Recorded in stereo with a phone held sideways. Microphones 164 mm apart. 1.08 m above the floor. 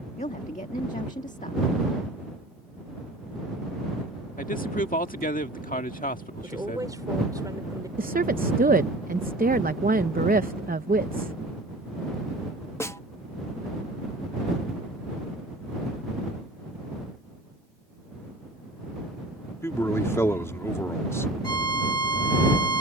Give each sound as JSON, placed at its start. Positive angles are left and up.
{"t": 0.2, "sound": "a woman speaking", "side_deg": 50}
{"t": 4.4, "sound": "a man speaking", "side_deg": 60}
{"t": 6.4, "sound": "a woman speaking", "side_deg": -20}
{"t": 8.0, "sound": "a woman speaking", "side_deg": -60}
{"t": 12.8, "sound": "a snare drum", "side_deg": 15}
{"t": 19.6, "sound": "a man speaking", "side_deg": 15}
{"t": 21.4, "sound": "a violin", "side_deg": 25}